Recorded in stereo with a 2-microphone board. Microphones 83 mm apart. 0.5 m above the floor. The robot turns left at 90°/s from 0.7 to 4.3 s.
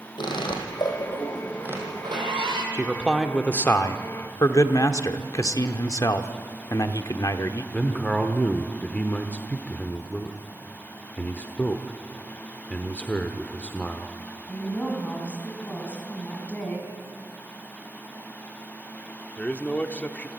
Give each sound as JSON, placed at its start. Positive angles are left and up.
{"t": 0.2, "sound": "a squeak", "azimuth_deg": 65, "distance_m": 3.5}
{"t": 2.7, "sound": "a man speaking", "azimuth_deg": -140, "distance_m": 1.0}
{"t": 7.7, "sound": "a man speaking", "side_deg": 20, "distance_m": 1.0}
{"t": 14.5, "sound": "a woman speaking", "side_deg": 15, "distance_m": 4.5}
{"t": 19.4, "sound": "a man speaking", "side_deg": 20, "distance_m": 0.9}